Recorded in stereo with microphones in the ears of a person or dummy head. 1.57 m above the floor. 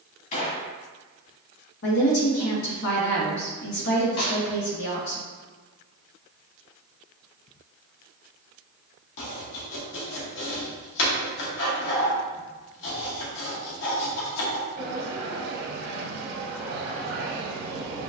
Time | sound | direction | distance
0.3 | a gunshot | 45° left (ahead or behind) | 1.3 m
1.8 | a woman speaking | 65° left (ahead or behind) | 1.9 m
4.2 | a snare drum | 55° left (ahead or behind) | 1.8 m
9.2 | chopping | 70° left (ahead or behind) | 1.2 m
14.8 | a sliding door | 85° right | 1.5 m